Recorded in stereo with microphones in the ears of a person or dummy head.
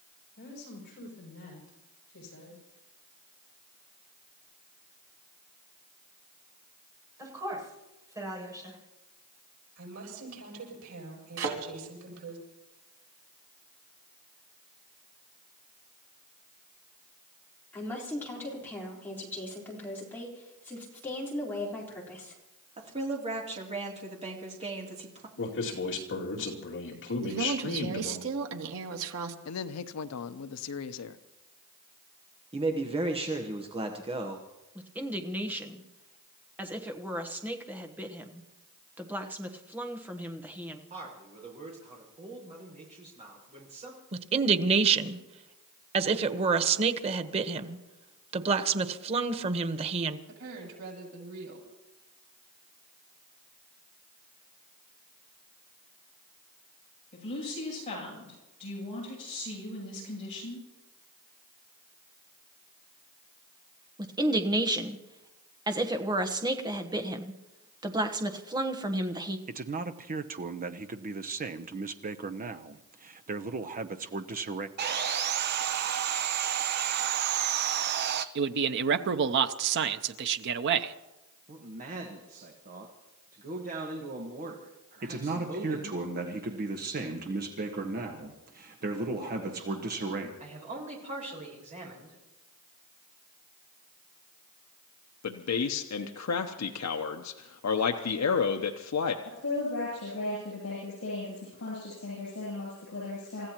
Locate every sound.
0.4 s a woman speaking: 45° left (ahead or behind), 8 m; by 2.6 s 70° left (ahead or behind), 6 m
7.2 s a woman speaking: 20° right (ahead or behind), 7.5 m
9.8 s a woman speaking: 75° right (ahead or behind), 8 m
11.4 s a thud: 65° right (ahead or behind), 3 m
17.7 s a woman speaking: 5° left (ahead or behind), 4 m
22.8 s a woman speaking: 35° right (ahead or behind), 3 m
25.4 s a man speaking: 60° left (ahead or behind), 2.5 m
27.2 s a woman speaking: 70° right (ahead or behind), 1.8 m
29.4 s a man speaking: 75° left (ahead or behind), 0.8 m
32.5 s a man speaking: 30° right (ahead or behind), 1.1 m
34.8 s a woman speaking: 10° right (ahead or behind), 1.2 m
40.9 s a man speaking: 35° right (ahead or behind), 5 m
44.1 s a woman speaking: 30° right (ahead or behind), 1.1 m
50.3 s a woman speaking: 70° right (ahead or behind), 7 m
57.1 s a woman speaking: 30° left (ahead or behind), 9 m
64.0 s a woman speaking: 25° right (ahead or behind), 1.2 m
69.5 s a man speaking: 40° right (ahead or behind), 0.8 m
74.8 s sawing: 50° right (ahead or behind), 0.6 m
78.3 s a man speaking: 55° right (ahead or behind), 0.7 m
81.5 s a man speaking: 45° right (ahead or behind), 1.6 m
85.0 s a man speaking: 50° right (ahead or behind), 1.4 m
90.4 s a man speaking: 40° right (ahead or behind), 5 m
95.2 s a man speaking: 80° left, 0.8 m
99.2 s a woman speaking: 70° left (ahead or behind), 9.5 m